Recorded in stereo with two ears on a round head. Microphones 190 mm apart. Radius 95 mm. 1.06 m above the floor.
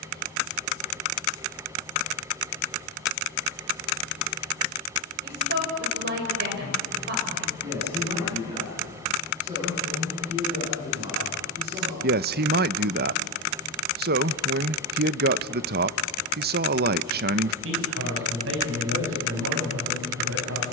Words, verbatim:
Yes, he might do that. So, when he had got to the top, he saw a light shining. Each car is contained in the emergency warning button for the car.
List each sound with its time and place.
5.2 s a woman speaking: 50° right (ahead or behind), 5.5 m
7.6 s a man speaking: 25° right (ahead or behind), 9.5 m
12.0 s a man speaking: 45° right (ahead or behind), 0.6 m
17.6 s a man speaking: 65° right (ahead or behind), 6 m